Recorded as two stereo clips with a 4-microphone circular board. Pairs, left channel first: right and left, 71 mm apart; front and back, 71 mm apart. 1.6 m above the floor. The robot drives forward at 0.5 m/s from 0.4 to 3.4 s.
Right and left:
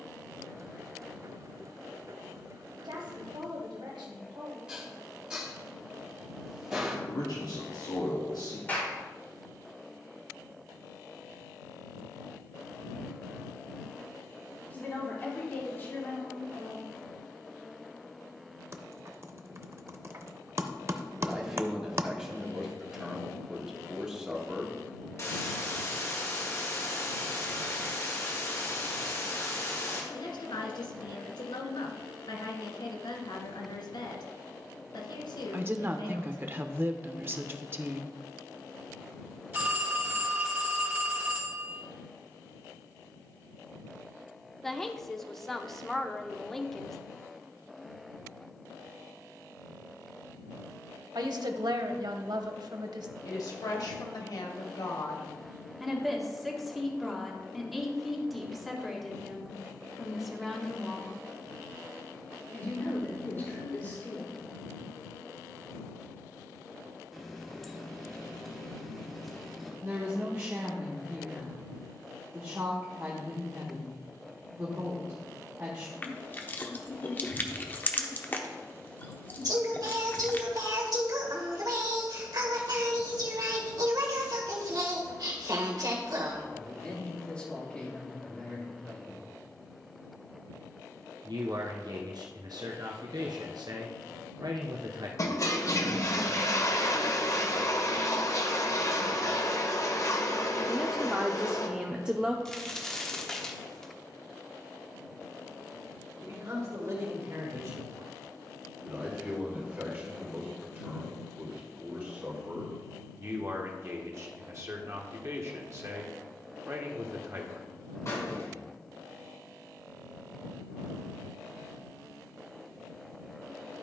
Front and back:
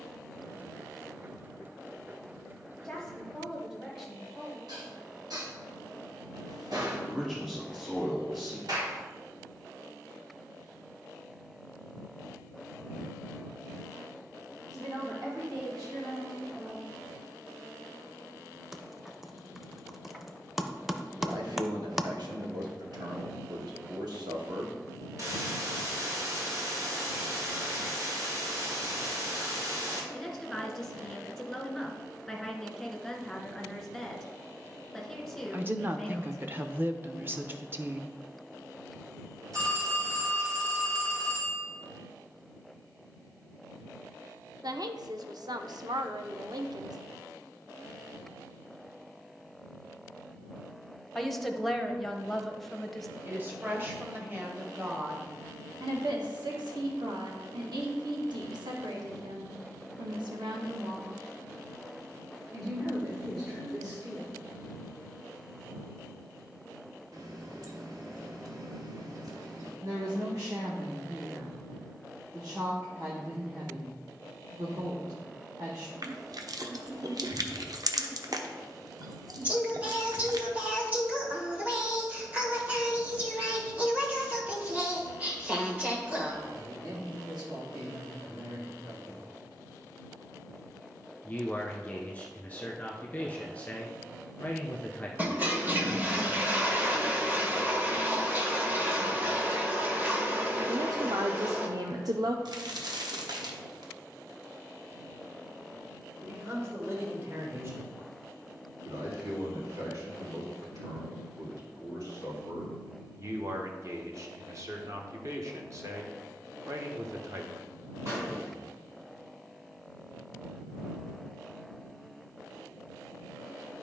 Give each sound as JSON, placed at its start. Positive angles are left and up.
{"t": 2.8, "sound": "a woman speaking", "azimuth_deg": 80, "distance_m": 1.4}
{"t": 4.7, "sound": "dishes clattering", "azimuth_deg": 165, "distance_m": 2.5}
{"t": 7.1, "sound": "a man speaking", "azimuth_deg": -95, "distance_m": 3.0}
{"t": 8.7, "sound": "a clap", "azimuth_deg": -155, "distance_m": 3.5}
{"t": 14.7, "sound": "a woman speaking", "azimuth_deg": -155, "distance_m": 4.5}
{"t": 18.7, "sound": "typing on a keyboard", "azimuth_deg": 100, "distance_m": 0.6}
{"t": 21.2, "sound": "a man speaking", "azimuth_deg": 170, "distance_m": 1.8}
{"t": 25.2, "sound": "a hiss", "azimuth_deg": -135, "distance_m": 1.8}
{"t": 30.1, "sound": "a woman speaking", "azimuth_deg": -90, "distance_m": 1.6}
{"t": 35.5, "sound": "a woman speaking", "azimuth_deg": 135, "distance_m": 0.7}
{"t": 39.5, "sound": "a phone ringing", "azimuth_deg": 150, "distance_m": 3.0}
{"t": 44.6, "sound": "a woman speaking", "azimuth_deg": -175, "distance_m": 0.7}
{"t": 51.1, "sound": "a woman speaking", "azimuth_deg": 90, "distance_m": 0.9}
{"t": 53.2, "sound": "a woman speaking", "azimuth_deg": -115, "distance_m": 1.8}
{"t": 55.8, "sound": "a woman speaking", "azimuth_deg": 175, "distance_m": 1.9}
{"t": 62.5, "sound": "a woman speaking", "azimuth_deg": -145, "distance_m": 4.5}
{"t": 67.1, "sound": "a running tap", "azimuth_deg": 180, "distance_m": 1.4}
{"t": 69.8, "sound": "a woman speaking", "azimuth_deg": 145, "distance_m": 1.4}
{"t": 76.0, "sound": "crushing", "azimuth_deg": -155, "distance_m": 0.8}
{"t": 79.4, "sound": "singing", "azimuth_deg": 115, "distance_m": 1.8}
{"t": 86.4, "sound": "a man speaking", "azimuth_deg": -165, "distance_m": 3.0}
{"t": 91.2, "sound": "a man speaking", "azimuth_deg": 70, "distance_m": 1.1}
{"t": 95.2, "sound": "a toilet flushing", "azimuth_deg": -115, "distance_m": 1.0}
{"t": 100.7, "sound": "a woman speaking", "azimuth_deg": 165, "distance_m": 0.6}
{"t": 102.5, "sound": "a crack", "azimuth_deg": -170, "distance_m": 1.2}
{"t": 106.2, "sound": "a man speaking", "azimuth_deg": 130, "distance_m": 3.0}
{"t": 108.8, "sound": "a man speaking", "azimuth_deg": 155, "distance_m": 3.5}
{"t": 113.2, "sound": "a man speaking", "azimuth_deg": 135, "distance_m": 1.4}
{"t": 118.0, "sound": "a squeak", "azimuth_deg": -135, "distance_m": 4.5}